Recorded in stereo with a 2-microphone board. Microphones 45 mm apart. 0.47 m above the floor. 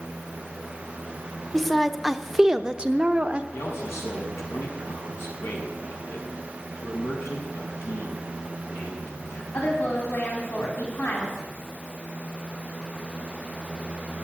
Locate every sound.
1.5 s a woman speaking: 5° left (ahead or behind), 1.1 m; by 3.4 s 25° right (ahead or behind), 0.9 m
3.5 s a man speaking: 70° left (ahead or behind), 5.5 m
9.5 s a woman speaking: 50° left (ahead or behind), 4.5 m